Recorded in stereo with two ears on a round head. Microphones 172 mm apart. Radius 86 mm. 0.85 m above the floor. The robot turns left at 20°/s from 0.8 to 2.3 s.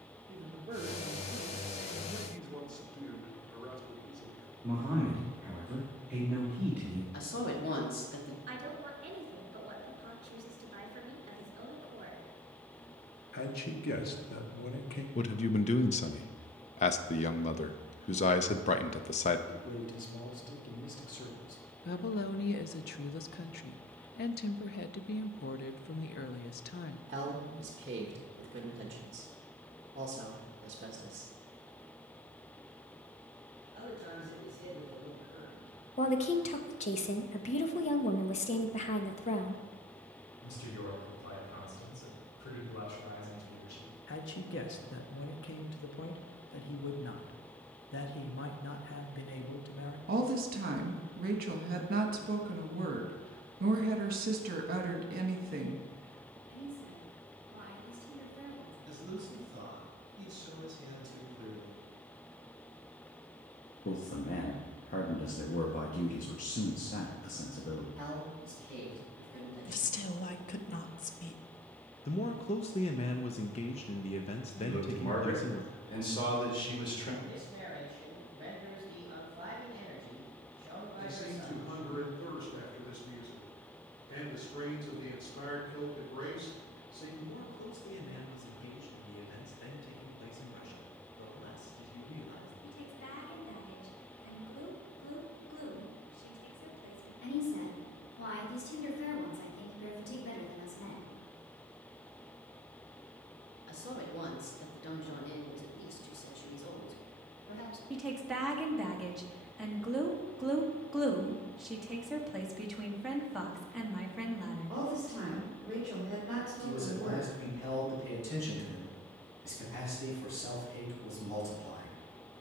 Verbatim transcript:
Muhammad, however, paid no heed to the... I saw at once that the... I don't want anything but what Papa chooses to buy for me of his own accord. Had she guessed that when it came... What had you been doing, Sonny? Asked the young mother, whose eyes had brightened at the sight of it. Babylonia is a treeless country, and timber had to be imported from the earliest time. Hell was paved with good intentions. Also, asbestos. Other times it was hid with a little curtain. While the king talked with Jason, a beautiful young woman was standing behind the throne. Mister York replied Constance, a pretty blush rising to her cheek. Had she guessed that when it came to the point that he would not, that he might not have been able to marry? All this time, Rachel had not spoken a word, nor had her sister uttered anything. Why, listen to your friends. As Lucy thought, he'd show his hand too clearly. Both the men, hardened as they were by duties which soon sapped the sensibility. Hell was paved. Still, I could not speak. The more closely a man was engaged in the events then taking place in and saw that she was trembling. This marriage renders the unflagging energy shown by her son. They seemed to hunger and thirst after this music, and the strains of the inspired Celtic race seemed more closely a man was engaged in the events then taking place in Russia, the less did he realize. He takes bag and baggage, and glue, glue, glue, she takes her place. And he said, why, these tender fair ones, I think, are everything better than us men. I saw at once that the Donjon Inn was at least two centuries old. Perhaps he takes bag and baggage, and glue, glue, glue, she takes her place between friend Fox and my friend Ladder. All this time, Rachel had not spoken. He was at last compelled to pay attention to him. His capacity for self-hate was multiplied.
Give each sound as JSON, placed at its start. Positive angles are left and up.
{"t": 0.3, "sound": "a man speaking", "side_deg": -30, "distance_m": 1.0}
{"t": 2.3, "sound": "a man speaking", "side_deg": 5, "distance_m": 2.0}
{"t": 4.6, "sound": "a man speaking", "side_deg": -10, "distance_m": 1.4}
{"t": 7.1, "sound": "a woman speaking", "side_deg": 50, "distance_m": 1.9}
{"t": 8.5, "sound": "a woman speaking", "side_deg": -40, "distance_m": 2.0}
{"t": 13.3, "sound": "a man speaking", "side_deg": 55, "distance_m": 1.1}
{"t": 15.2, "sound": "a man speaking", "side_deg": 35, "distance_m": 0.5}
{"t": 19.5, "sound": "a man speaking", "side_deg": 45, "distance_m": 1.7}
{"t": 21.9, "sound": "a woman speaking", "side_deg": 55, "distance_m": 0.5}
{"t": 27.1, "sound": "a man speaking", "side_deg": -35, "distance_m": 1.1}
{"t": 33.7, "sound": "a man speaking", "side_deg": -30, "distance_m": 2.5}
{"t": 36.0, "sound": "a woman speaking", "side_deg": 35, "distance_m": 0.8}
{"t": 40.4, "sound": "a man speaking", "side_deg": 75, "distance_m": 3.5}
{"t": 44.1, "sound": "a man speaking", "side_deg": 65, "distance_m": 1.0}
{"t": 50.1, "sound": "a woman speaking", "side_deg": -50, "distance_m": 1.2}
{"t": 56.5, "sound": "a woman speaking", "side_deg": -10, "distance_m": 3.5}
{"t": 58.9, "sound": "a man speaking", "side_deg": -25, "distance_m": 4.0}
{"t": 63.9, "sound": "a man speaking", "side_deg": 40, "distance_m": 0.9}
{"t": 68.0, "sound": "a man speaking", "side_deg": 5, "distance_m": 4.0}
{"t": 69.7, "sound": "a woman speaking", "side_deg": 40, "distance_m": 0.8}
{"t": 72.0, "sound": "a man speaking", "side_deg": 35, "distance_m": 0.6}
{"t": 74.6, "sound": "a man speaking", "side_deg": 25, "distance_m": 2.5}
{"t": 77.2, "sound": "a man speaking", "side_deg": -25, "distance_m": 4.5}
{"t": 81.0, "sound": "a man speaking", "side_deg": 25, "distance_m": 3.0}
{"t": 87.2, "sound": "a man speaking", "side_deg": 60, "distance_m": 2.5}
{"t": 92.6, "sound": "a woman speaking", "side_deg": 45, "distance_m": 2.5}
{"t": 97.2, "sound": "a woman speaking", "side_deg": 60, "distance_m": 2.5}
{"t": 103.7, "sound": "a woman speaking", "side_deg": 60, "distance_m": 1.8}
{"t": 107.9, "sound": "a woman speaking", "side_deg": 0, "distance_m": 1.5}
{"t": 114.7, "sound": "a woman speaking", "side_deg": -5, "distance_m": 3.0}
{"t": 116.6, "sound": "a man speaking", "side_deg": 15, "distance_m": 4.5}